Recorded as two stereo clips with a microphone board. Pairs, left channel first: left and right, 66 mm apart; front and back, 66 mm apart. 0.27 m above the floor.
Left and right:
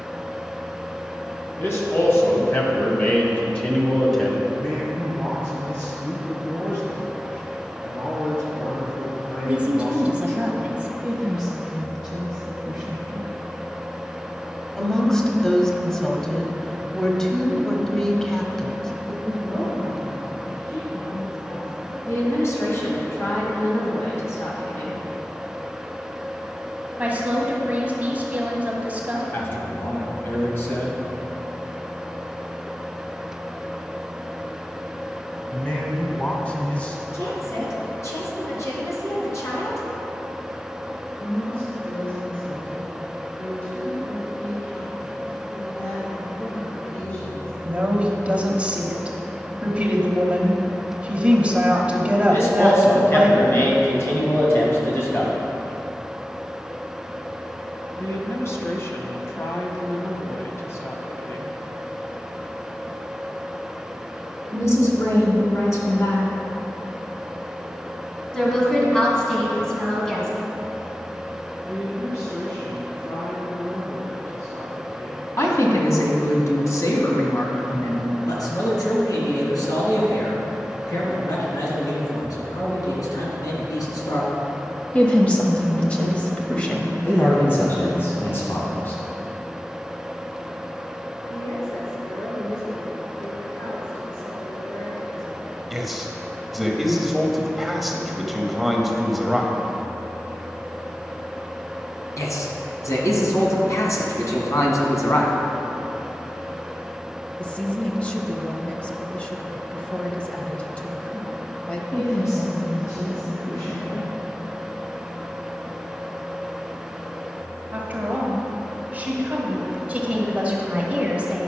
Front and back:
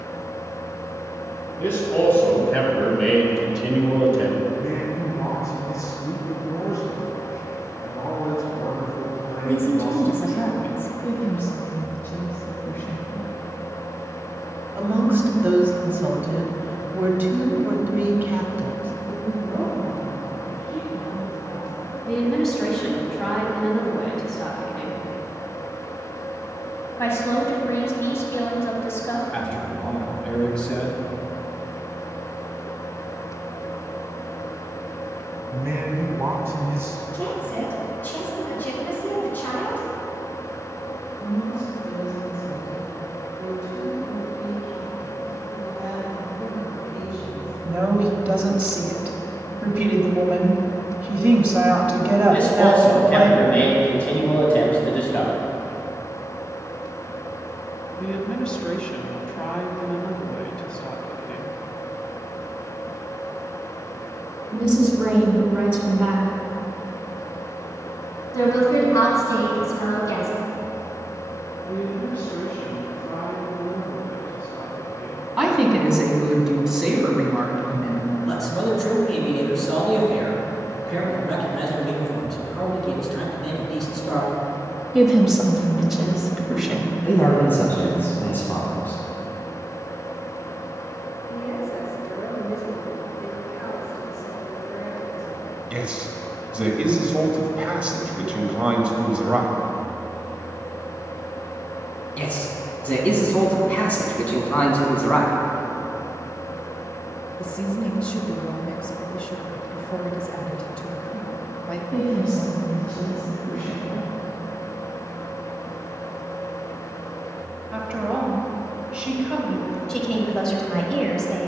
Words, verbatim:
This also Pepper made continual attempt. The man who walks in the secret doors of creation and all its wonderful tiny Esigenza processes. Paris, there's just a percent. Amongst those consulted were two or three captains. It was well known that he could multitask. The administration tried another way to stop giving. By slow to freeze these feelings of disgust. After a while, Eric said, The man who walks in his... Gets it? Just the legitimacy of the child? Amongst those consulted were two or three captains who had important occasions. No, he doesn't see it, repeated the woman. He thinks I ought to get up This and ask also Pepper made continual attempts to discover. The administration tried another way to stop giving. Missus Vrain writes from back. Sir Wilfrid outstayed with his fellow guest. The administration tried another way to stop giving. I think it is a good deal safer, remarked Queen. Less another trip, maybe, to solve the affair. Paramount recognized their weaknesses, but hardly gave us time to make a decent start. Give him something, bitches, for shame. The Marvin subjects went as follows. Yes, as the girl in this room, there were countless episodes where it was okay. Yes, there is a sort of passage which inclines further up. Yes, there is a sort of passage which inclines further up. This evening should be one expedition before it is added to the company. By give him something, bitches, for shame. After all, she coveted. She came closer to my ear, saying,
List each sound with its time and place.
1.6 s a man speaking: 45° left, 2.5 m; by 4.4 s 170° left, 1.7 m
4.5 s a man speaking: 35° left, 3.5 m
9.5 s a woman speaking: 30° right, 1.4 m
11.0 s a woman speaking: 15° right, 1.1 m
14.8 s a woman speaking: 165° left, 1.2 m
19.2 s a woman speaking: 120° left, 3.5 m
22.0 s a woman speaking: 85° left, 2 m
27.0 s a woman speaking: 30° right, 1.6 m
29.3 s a man speaking: 70° left, 1.7 m
35.5 s a man speaking: 150° left, 1.7 m
37.1 s a woman speaking: 55° left, 2.5 m
41.2 s a woman speaking: 120° left, 1.8 m
47.6 s a woman speaking: 140° right, 1.0 m
52.3 s a man speaking: 60° left, 1.8 m
58.0 s a woman speaking: 70° left, 1.2 m
64.5 s a woman speaking: 110° left, 2.5 m
68.3 s a woman speaking: 10° left, 2 m
71.6 s a woman speaking: 55° left, 2 m
75.4 s a woman speaking: 100° left, 1.9 m
78.3 s a man speaking: 85° left, 2.5 m
84.9 s a woman speaking: 105° left, 1.3 m
87.0 s a man speaking: 45° left, 1.4 m
91.2 s a woman speaking: 100° left, 3.5 m
95.7 s a man speaking: straight behind, 0.9 m
102.2 s a man speaking: 65° left, 1.8 m
107.4 s a woman speaking: 45° left, 1.0 m
111.9 s a woman speaking: 65° left, 2 m
117.7 s a woman speaking: 125° right, 1.7 m
119.9 s a woman speaking: 65° right, 1.4 m